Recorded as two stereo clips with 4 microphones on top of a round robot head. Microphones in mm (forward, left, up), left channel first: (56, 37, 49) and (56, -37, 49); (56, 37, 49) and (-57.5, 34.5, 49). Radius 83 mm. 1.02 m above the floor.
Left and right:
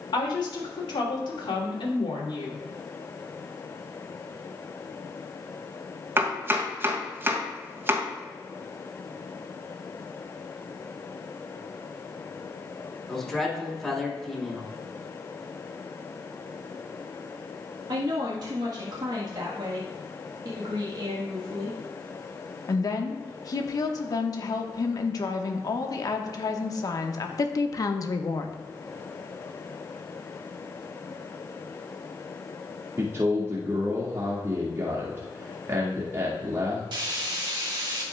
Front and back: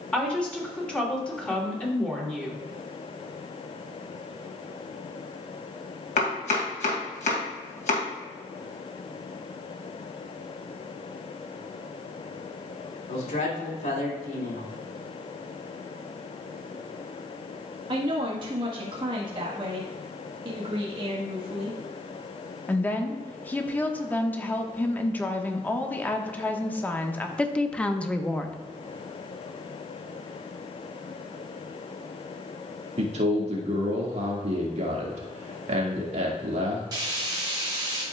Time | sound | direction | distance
0.1 | a woman speaking | 80° left | 3 m
6.2 | chopping | 35° right | 2.5 m
13.1 | a man speaking | 5° left | 3.5 m
17.9 | a woman speaking | 130° right | 1.5 m
22.7 | a woman speaking | 75° left | 1.3 m
27.4 | a woman speaking | 80° left | 1.0 m
33.0 | a man speaking | 150° right | 2 m
36.9 | frying | 120° right | 1.7 m